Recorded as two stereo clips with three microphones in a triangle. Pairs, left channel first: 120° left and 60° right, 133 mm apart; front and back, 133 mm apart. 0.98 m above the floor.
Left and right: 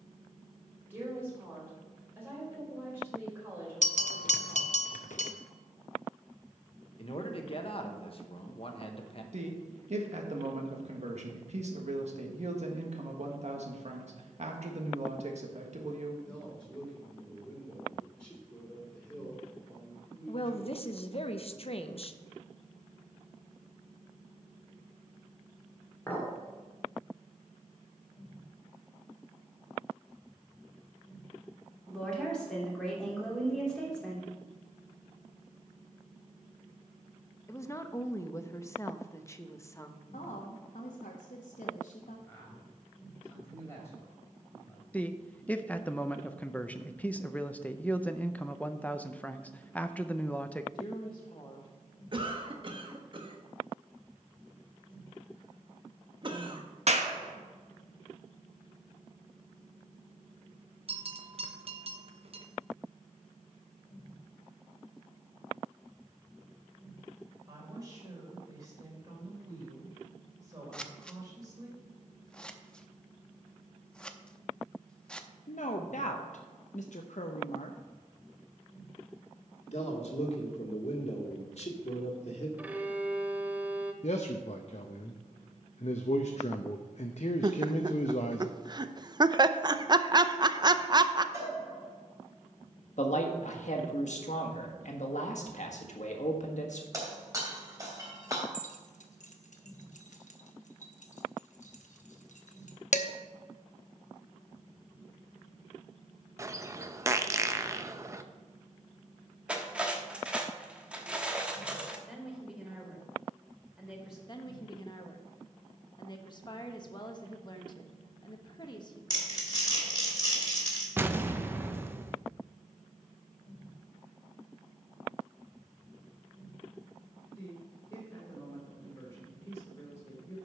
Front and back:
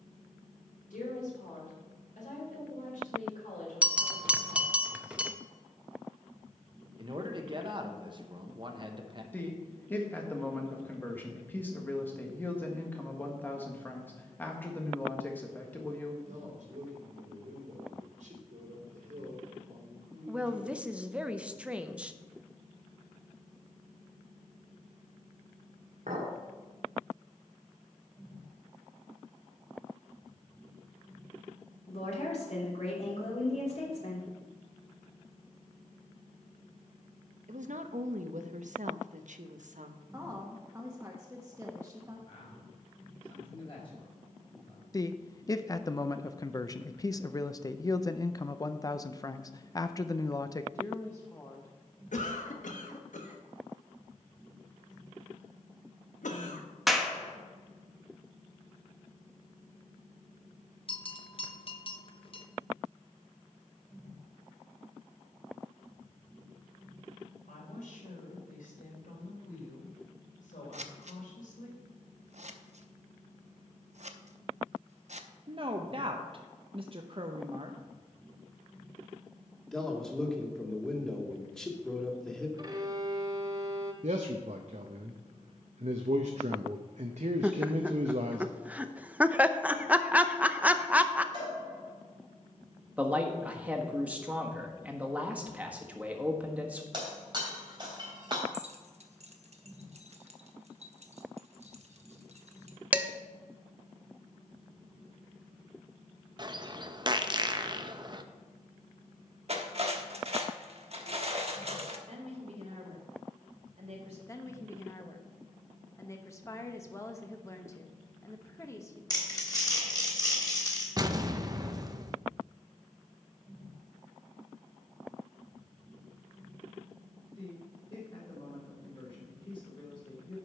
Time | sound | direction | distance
0.9 | a woman speaking | 10° left | 4.5 m
3.8 | a bell | 100° left | 0.7 m
7.0 | a man speaking | 145° left | 1.1 m
9.3 | a man speaking | 75° right | 1.6 m
16.3 | a man speaking | 160° right | 4 m
20.3 | a woman speaking | 100° left | 0.7 m
26.1 | a clink | 160° right | 2 m
31.9 | a woman speaking | 35° left | 3 m
37.5 | a woman speaking | 170° right | 0.8 m
40.1 | a woman speaking | 110° left | 1.2 m
42.3 | a man speaking | 50° left | 4 m
44.9 | a man speaking | 50° left | 0.5 m
50.7 | a woman speaking | 70° left | 0.9 m
52.1 | a cough | 10° right | 1.2 m
56.9 | a clap | 90° right | 1.2 m
60.9 | a bell | 35° right | 0.8 m
67.5 | a woman speaking | 5° left | 3.5 m
70.7 | scissors | 155° right | 0.7 m
75.5 | a woman speaking | 135° left | 0.7 m
79.7 | a man speaking | 85° left | 2.0 m
82.6 | a violin | 135° right | 0.9 m
84.0 | a man speaking | 155° left | 0.7 m
87.4 | laughter | 105° right | 0.6 m
91.3 | a cowbell | 125° right | 4.5 m
93.0 | a man speaking | 100° left | 1.5 m
96.9 | breaking glass | 125° right | 3 m
98.5 | keys jangling | 145° left | 1.0 m
102.9 | dishes clattering | 100° left | 0.6 m
106.4 | a bird | 130° right | 0.6 m
109.5 | cutlery clinking | 140° right | 1.2 m
112.1 | a woman speaking | 145° right | 3 m
114.3 | a woman speaking | 70° left | 1.1 m
119.1 | crumpling | 60° left | 3 m
121.0 | an explosion | 130° right | 0.6 m
127.4 | a man speaking | 50° left | 4 m